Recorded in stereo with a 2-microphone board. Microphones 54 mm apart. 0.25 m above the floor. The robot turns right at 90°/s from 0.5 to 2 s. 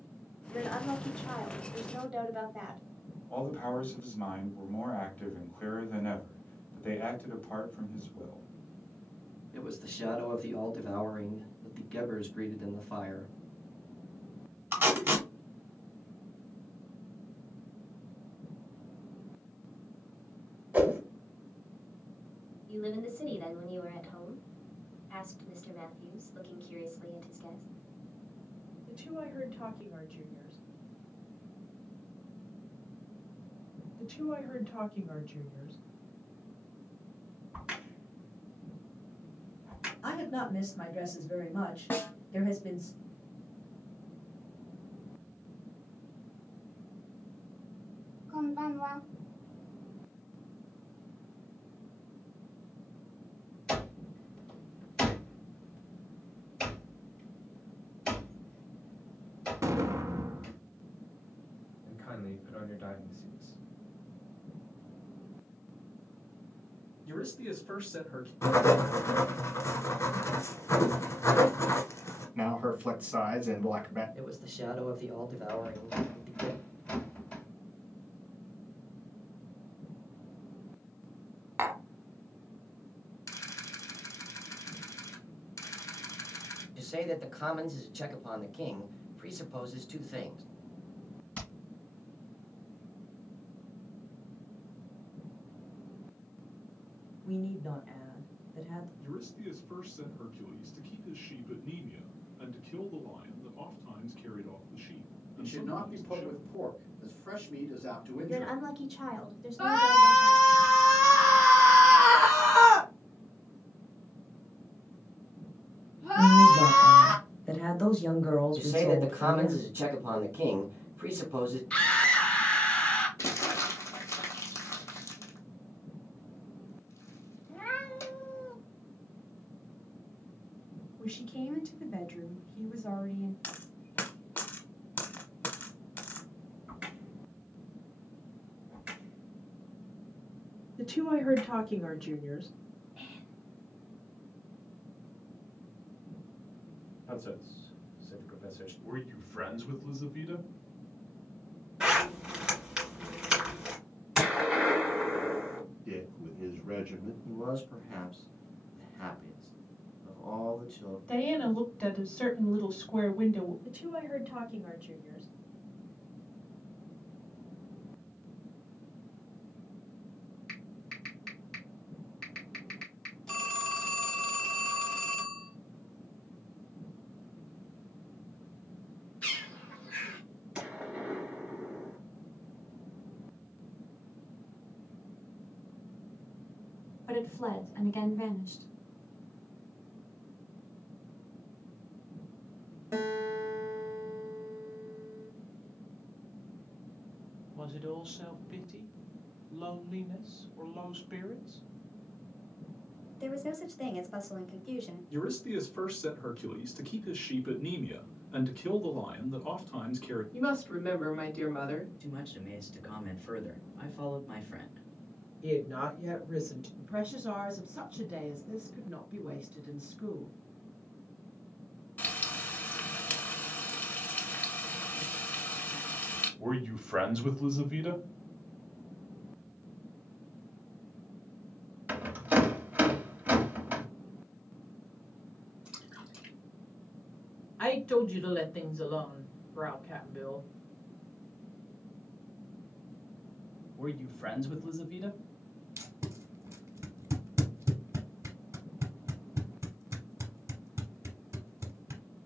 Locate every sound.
0.5 s a woman speaking: 25° left (ahead or behind), 1.2 m; by 2.8 s 15° right (ahead or behind), 1.2 m
3.3 s a man speaking: 30° left (ahead or behind), 1.5 m
9.5 s a man speaking: 15° left (ahead or behind), 2 m
14.7 s tape being pulled: 40° right (ahead or behind), 1.3 m
20.7 s a whoosh: 30° right (ahead or behind), 1.4 m
22.7 s a woman speaking: 10° left (ahead or behind), 3 m
28.9 s a woman speaking: 20° right (ahead or behind), 1.6 m
34.0 s a woman speaking: 15° left (ahead or behind), 1.2 m
37.5 s a crack: 15° right (ahead or behind), 3 m
40.0 s a woman speaking: 20° left (ahead or behind), 1.3 m
41.9 s a snare drum: 40° left (ahead or behind), 0.7 m
48.3 s a woman speaking: 25° right (ahead or behind), 1.9 m
53.7 s an alarm clock: 10° left (ahead or behind), 3 m
59.6 s an explosion: 70° right (ahead or behind), 0.5 m
61.9 s a man speaking: 25° left (ahead or behind), 1.5 m
67.0 s a man speaking: 20° left (ahead or behind), 1.7 m
68.4 s writing: 60° left (ahead or behind), 1.2 m
72.3 s a man speaking: 25° right (ahead or behind), 1.8 m
74.2 s a man speaking: 10° right (ahead or behind), 0.9 m
75.5 s a rattle: 20° left (ahead or behind), 1.6 m
81.6 s tapping: 50° right (ahead or behind), 0.6 m
83.3 s a camera shutter: 80° left, 0.7 m
86.8 s a man speaking: 5° right (ahead or behind), 1.1 m
91.3 s hammering: 25° left (ahead or behind), 2.5 m
97.2 s a woman speaking: 5° right (ahead or behind), 1.2 m
99.0 s a man speaking: centre (ahead or behind), 2.5 m
105.4 s a man speaking: 15° left (ahead or behind), 3 m
108.3 s a woman speaking: 5° right (ahead or behind), 1.6 m
109.6 s a shout: 5° left (ahead or behind), 2 m
116.2 s a woman speaking: 15° left (ahead or behind), 1.0 m
118.6 s a man speaking: 35° right (ahead or behind), 1.6 m
121.7 s a scream: 20° left (ahead or behind), 0.9 m
123.2 s crumpling: 60° left (ahead or behind), 1.1 m
127.5 s a cat meowing: 25° left (ahead or behind), 0.7 m
131.0 s a woman speaking: 25° left (ahead or behind), 1.0 m
133.4 s a dropped coin: 35° left (ahead or behind), 0.7 m
136.7 s a crack: 20° right (ahead or behind), 2 m
140.8 s a woman speaking: 5° left (ahead or behind), 2 m
143.0 s whispering: 5° right (ahead or behind), 2.0 m
147.1 s a man speaking: 35° left (ahead or behind), 1.2 m
148.8 s a man speaking: 5° right (ahead or behind), 3 m
151.8 s a zipper: 15° right (ahead or behind), 2 m
154.2 s a gunshot: 5° right (ahead or behind), 3 m
155.8 s a man speaking: 15° right (ahead or behind), 2.5 m
157.2 s a man speaking: 10° left (ahead or behind), 1.5 m
161.1 s a woman speaking: 20° left (ahead or behind), 1.6 m
163.6 s a woman speaking: 20° right (ahead or behind), 2.0 m
170.5 s typing on a keyboard: 10° left (ahead or behind), 2 m
173.3 s a phone ringing: 10° left (ahead or behind), 1.6 m
179.2 s a bird: 25° left (ahead or behind), 2.0 m
180.6 s a gunshot: 15° right (ahead or behind), 2.5 m
187.1 s a woman speaking: 55° left (ahead or behind), 1.5 m
192.9 s a guitar: 55° right (ahead or behind), 1.1 m
197.5 s a woman speaking: 15° right (ahead or behind), 1.0 m
203.2 s a woman speaking: centre (ahead or behind), 0.9 m
205.1 s a man speaking: 10° left (ahead or behind), 2 m
210.3 s a woman speaking: 10° left (ahead or behind), 3 m
212.0 s a man speaking: 5° left (ahead or behind), 3 m
215.4 s a woman speaking: 5° right (ahead or behind), 3 m
216.8 s a woman speaking: 25° right (ahead or behind), 2.5 m
222.0 s frying: 35° left (ahead or behind), 0.6 m
226.4 s a man speaking: 20° right (ahead or behind), 1.0 m
231.9 s a rattle: 35° right (ahead or behind), 0.6 m
235.7 s a splash: 15° right (ahead or behind), 3 m
237.6 s a woman speaking: 20° left (ahead or behind), 2.5 m
243.8 s a man speaking: 10° left (ahead or behind), 1.0 m
245.8 s tape being pulled: 65° right (ahead or behind), 1.0 m